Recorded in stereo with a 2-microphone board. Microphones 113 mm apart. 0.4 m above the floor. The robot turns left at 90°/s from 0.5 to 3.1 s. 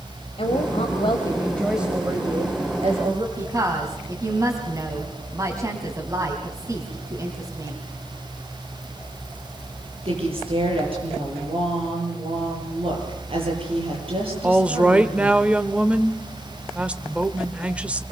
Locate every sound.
0.4 s a woman speaking: 110° left, 2 m; by 3.3 s 125° right, 2 m
3.4 s a woman speaking: 30° right (ahead or behind), 3 m
10.1 s a woman speaking: 50° right (ahead or behind), 8 m
14.4 s a woman speaking: 10° right (ahead or behind), 1.0 m